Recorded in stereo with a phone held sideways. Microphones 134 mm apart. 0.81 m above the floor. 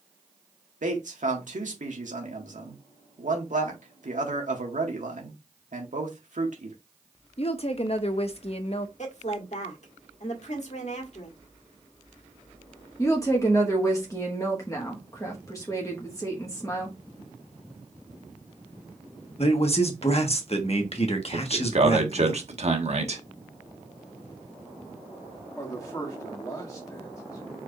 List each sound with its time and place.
0.8 s a man speaking: 65° right (ahead or behind), 1.6 m
7.4 s a woman speaking: 45° left (ahead or behind), 0.6 m
9.0 s a woman speaking: 55° left (ahead or behind), 1.5 m
13.0 s a woman speaking: 25° left (ahead or behind), 1.1 m
19.4 s a man speaking: 50° left (ahead or behind), 1.1 m
21.3 s a man speaking: 50° right (ahead or behind), 1.1 m
25.6 s a man speaking: 25° left (ahead or behind), 1.7 m